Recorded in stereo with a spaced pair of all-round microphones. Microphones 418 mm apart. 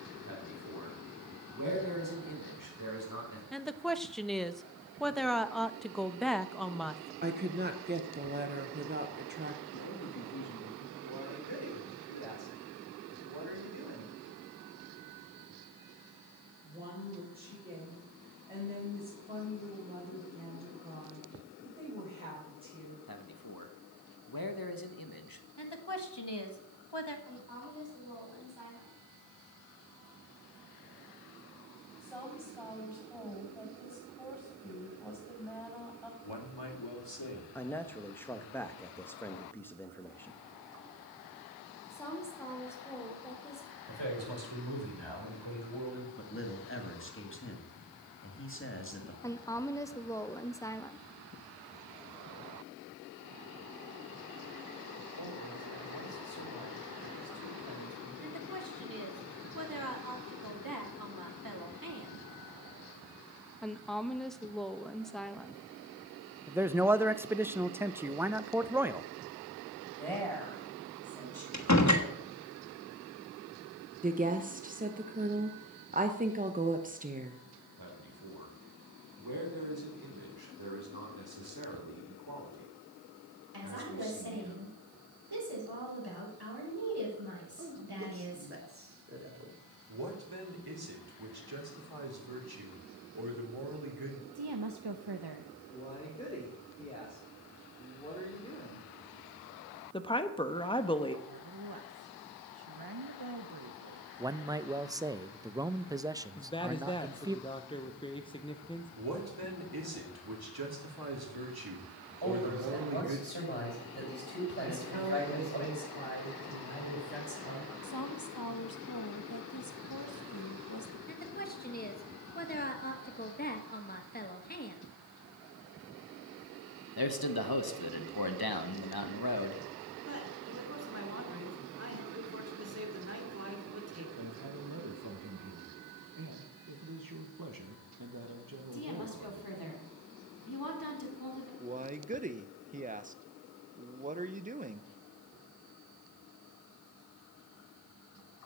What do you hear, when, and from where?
0.2 s a man speaking: 50° right (ahead or behind), 4.5 m
3.5 s a woman speaking: centre (ahead or behind), 0.6 m
7.2 s a woman speaking: 25° right (ahead or behind), 1.0 m
9.7 s a man speaking: 45° left (ahead or behind), 2.5 m
11.0 s a man speaking: 65° right (ahead or behind), 4 m
16.6 s a woman speaking: 15° right (ahead or behind), 4.5 m
23.1 s a man speaking: 55° left (ahead or behind), 1.4 m
25.6 s a woman speaking: 75° left (ahead or behind), 1.8 m
27.2 s a woman speaking: 85° right, 4 m
32.0 s a woman speaking: centre (ahead or behind), 7 m
36.2 s a man speaking: 80° left, 2.5 m
37.5 s a man speaking: 5° left (ahead or behind), 1.1 m
41.9 s a woman speaking: 5° left (ahead or behind), 3 m
43.9 s a man speaking: 80° right, 5 m
46.2 s a man speaking: 30° left (ahead or behind), 1.9 m
49.2 s a woman speaking: 10° left (ahead or behind), 0.7 m
55.2 s a man speaking: 70° left (ahead or behind), 3 m
58.2 s a woman speaking: 55° right (ahead or behind), 3 m
63.6 s a woman speaking: centre (ahead or behind), 0.8 m
66.5 s a man speaking: 5° right (ahead or behind), 0.6 m
70.0 s a woman speaking: 5° left (ahead or behind), 6.5 m
71.5 s a door slam: 40° left (ahead or behind), 1.4 m
74.0 s a woman speaking: 20° right (ahead or behind), 0.8 m
77.8 s a man speaking: 60° right (ahead or behind), 3.5 m
83.5 s a woman speaking: 65° right (ahead or behind), 5.5 m
87.6 s a man speaking: 30° right (ahead or behind), 3 m
89.9 s a man speaking: 60° right (ahead or behind), 3 m
94.3 s a woman speaking: 65° right (ahead or behind), 0.9 m
95.7 s a man speaking: 15° left (ahead or behind), 3 m
99.9 s a woman speaking: 10° left (ahead or behind), 0.9 m
101.3 s a woman speaking: 60° right (ahead or behind), 1.0 m
104.2 s a man speaking: 10° right (ahead or behind), 0.6 m
106.4 s a man speaking: 10° left (ahead or behind), 0.7 m
109.0 s a man speaking: 60° right (ahead or behind), 3 m
112.2 s a man speaking: 70° right (ahead or behind), 6.5 m
114.6 s a man speaking: 70° right (ahead or behind), 4 m
117.8 s a woman speaking: 55° left (ahead or behind), 1.3 m
121.1 s a woman speaking: 20° left (ahead or behind), 1.6 m
127.0 s a man speaking: 60° left (ahead or behind), 1.3 m
130.1 s a man speaking: 35° right (ahead or behind), 2.5 m
134.2 s a man speaking: 50° right (ahead or behind), 1.3 m
138.7 s a woman speaking: 55° left (ahead or behind), 3.5 m
141.6 s a man speaking: 20° right (ahead or behind), 0.6 m